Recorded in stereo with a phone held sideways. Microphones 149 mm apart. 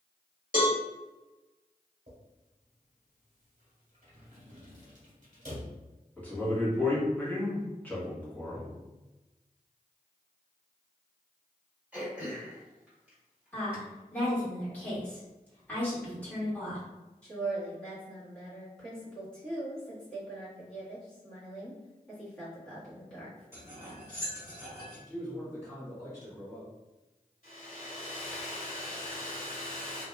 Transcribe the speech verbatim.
"That's another good point, Biggin," chuckled Quora. Ah, that is another case. I should be turned off. Surely that's not a matter of principle too, said Stepan Arkadyevich, smiling, as he felt about in the dark. She was one of the kind that likes to grow up.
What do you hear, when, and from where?
0.5 s a cowbell: 65° left (ahead or behind), 1.3 m
2.1 s a drawer: 55° right (ahead or behind), 1.5 m
6.2 s a man speaking: 10° left (ahead or behind), 1.3 m
11.9 s throat clearing: 10° right (ahead or behind), 1.8 m
13.5 s a woman speaking: 10° left (ahead or behind), 1.8 m
17.2 s a woman speaking: 5° left (ahead or behind), 1.6 m
23.5 s cutlery clinking: 15° right (ahead or behind), 1.4 m
25.1 s a man speaking: 15° left (ahead or behind), 1.6 m
27.4 s a hair dryer: 65° left (ahead or behind), 1.6 m